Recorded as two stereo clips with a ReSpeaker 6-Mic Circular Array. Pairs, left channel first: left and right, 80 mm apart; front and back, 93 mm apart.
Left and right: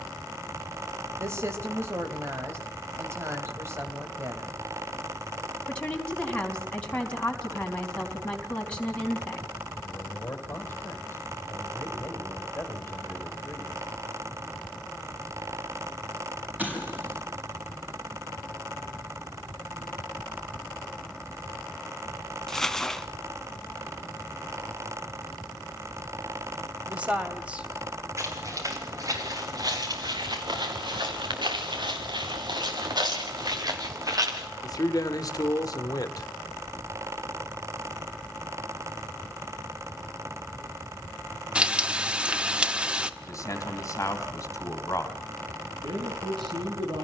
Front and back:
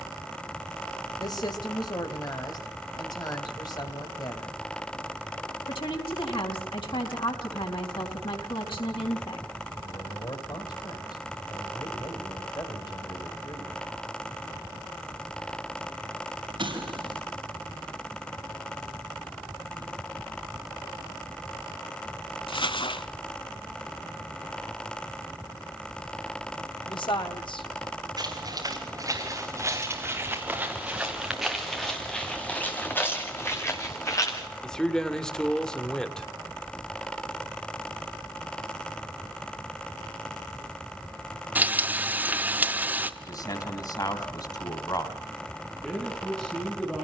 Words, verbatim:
This system was organized, and times were somewhat better. Returning to the house, I tried to occupy myself with my collection of insects. More prospect. A great many more feathers under the tree. Besides, he threw down his tools and went. The descent on the south was to a rock. Then it would seem that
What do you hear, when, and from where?
1.2 s a woman speaking: 35° right, 3 m
5.7 s a woman speaking: 15° left, 4.5 m
9.8 s a man speaking: 30° left, 3.5 m
16.6 s an explosion: 160° right, 5.5 m
22.5 s crumpling: 5° left, 1.0 m
26.9 s a woman speaking: 15° right, 2.5 m
28.2 s footsteps: 140° right, 3.5 m; by 34.5 s 50° right, 3.5 m
34.6 s a man speaking: 80° left, 1.7 m
41.5 s frying: 145° right, 1.1 m
43.2 s a man speaking: 45° left, 3 m
45.8 s a man speaking: 85° right, 5.5 m